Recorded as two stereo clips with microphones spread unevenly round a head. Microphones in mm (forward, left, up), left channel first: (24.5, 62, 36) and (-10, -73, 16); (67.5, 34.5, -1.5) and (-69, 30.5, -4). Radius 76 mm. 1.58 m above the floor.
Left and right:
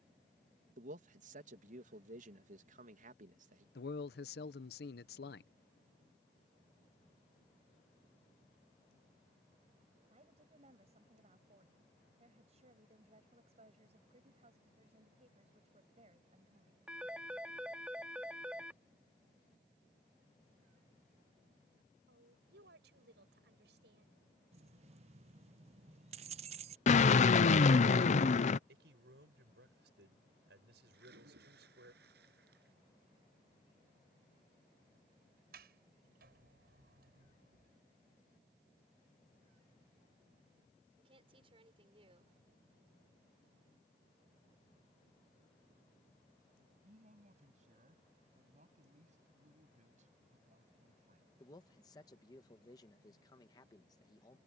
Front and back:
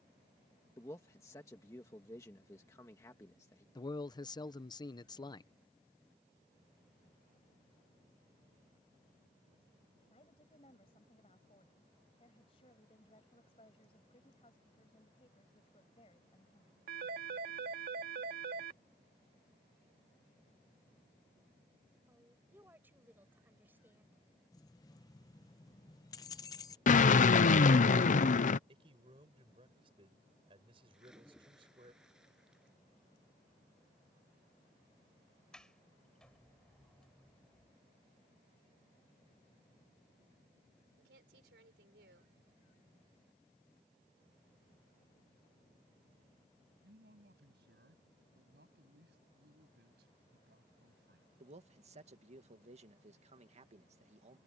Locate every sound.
0.8 s a man speaking: 70° right
3.8 s a man speaking: 60° left
10.1 s a woman speaking: 55° right
16.9 s a phone ringing: 170° left
22.1 s a woman speaking: 100° right
24.5 s keys jangling: 60° right
26.9 s a drill: 35° left
28.7 s a man speaking: 120° right
30.9 s a splash: 90° right
35.5 s a sliding door: 85° right
41.0 s a woman speaking: 160° right
46.8 s a man speaking: 150° right
51.4 s a man speaking: 140° left